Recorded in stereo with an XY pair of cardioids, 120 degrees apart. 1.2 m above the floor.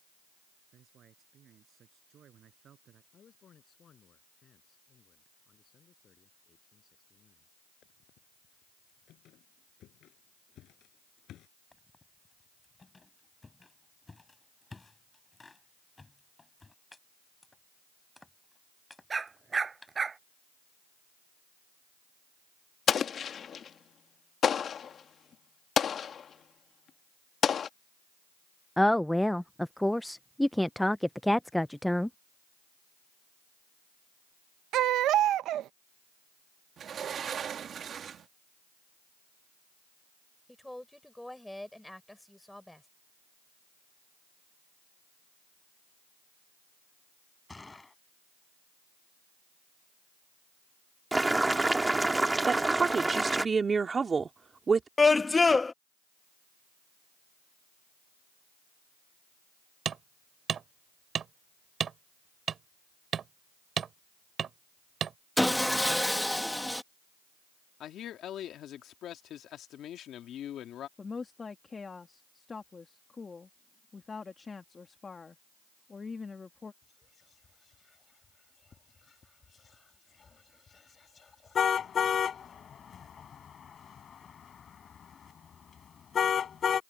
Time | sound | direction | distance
0.7 | a man speaking | 50° right | ?
3.1 | a man speaking | 45° left | ?
7.8 | a squeak | 65° left | ?
11.7 | a squeak | 20° left | ?
16.9 | chopping | 10° left | ?
19.1 | a dog barking | 25° right | ?
22.9 | an explosion | 45° left | ?
28.8 | a woman speaking | 5° left | ?
34.7 | a baby crying | 70° right | ?
36.8 | a sliding door | 45° right | ?
40.5 | a woman speaking | 5° left | ?
47.5 | a gunshot | 15° left | ?
51.1 | boiling | 10° right | ?
52.5 | a woman speaking | 30° right | ?
55.0 | a scream | 20° left | ?
59.9 | hammering | 45° right | ?
65.4 | sawing | 5° left | ?
67.8 | a man speaking | 60° left | ?
71.0 | a woman speaking | 25° left | ?
76.8 | whispering | 35° left | ?
81.5 | a car horn | 45° left | ?